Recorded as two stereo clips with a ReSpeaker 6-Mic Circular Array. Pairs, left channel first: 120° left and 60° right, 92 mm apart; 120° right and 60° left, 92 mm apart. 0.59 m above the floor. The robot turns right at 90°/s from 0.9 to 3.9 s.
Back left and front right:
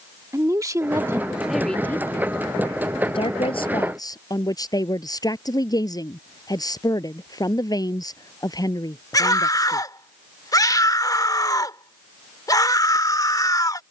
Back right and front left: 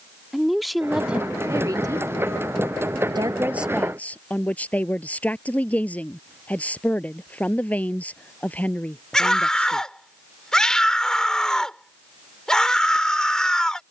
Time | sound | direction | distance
0.3 | a woman speaking | 30° right | ?
3.1 | a woman speaking | 90° left | ?
9.1 | a scream | 160° left | ?